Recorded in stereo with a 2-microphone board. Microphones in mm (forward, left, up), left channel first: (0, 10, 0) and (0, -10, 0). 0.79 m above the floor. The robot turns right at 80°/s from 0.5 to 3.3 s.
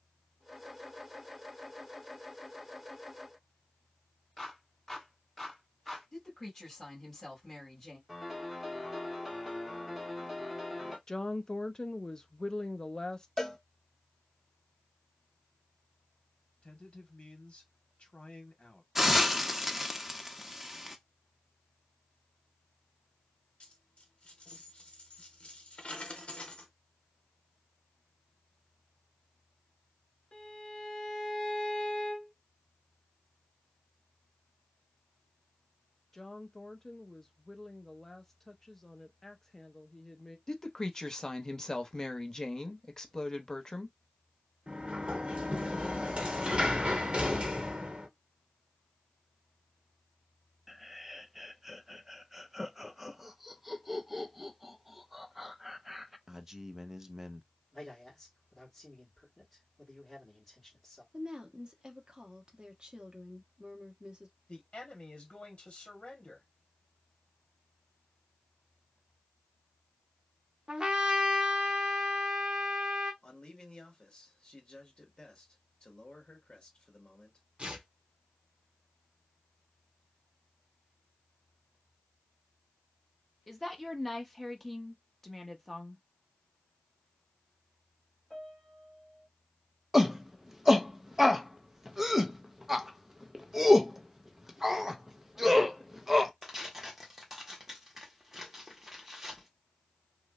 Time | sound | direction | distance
4.4 | a clap | 15° left (ahead or behind) | 2.5 m
6.1 | a woman speaking | 25° left (ahead or behind) | 2 m
8.1 | a piano | 5° right (ahead or behind) | 1.6 m
11.1 | a woman speaking | 35° left (ahead or behind) | 0.5 m
13.4 | a cowbell | 20° left (ahead or behind) | 0.7 m
16.6 | a man speaking | 70° left (ahead or behind) | 1.5 m
18.9 | a hiss | 15° right (ahead or behind) | 0.6 m
23.6 | a dropped coin | 65° left (ahead or behind) | 1.2 m
30.3 | a violin | 50° left (ahead or behind) | 1.5 m
36.1 | a woman speaking | 20° left (ahead or behind) | 0.6 m
40.5 | a woman speaking | 35° left (ahead or behind) | 0.7 m
44.7 | a sliding door | 65° right (ahead or behind) | 1.0 m
50.7 | laughter | 10° right (ahead or behind) | 0.5 m
56.3 | a man speaking | 20° right (ahead or behind) | 0.5 m
57.7 | a man speaking | 15° left (ahead or behind) | 2 m
61.1 | a woman speaking | 45° right (ahead or behind) | 1.0 m
64.5 | a man speaking | 70° left (ahead or behind) | 1.3 m
70.7 | a trumpet | 55° right (ahead or behind) | 0.6 m
73.2 | a man speaking | 50° left (ahead or behind) | 1.6 m
77.6 | tearing paper | 55° right (ahead or behind) | 1.3 m
83.5 | a woman speaking | 10° left (ahead or behind) | 0.7 m
88.3 | a piano | centre (ahead or behind) | 1.6 m
89.9 | a shout | 15° right (ahead or behind) | 0.6 m
96.4 | tearing paper | 15° right (ahead or behind) | 1.3 m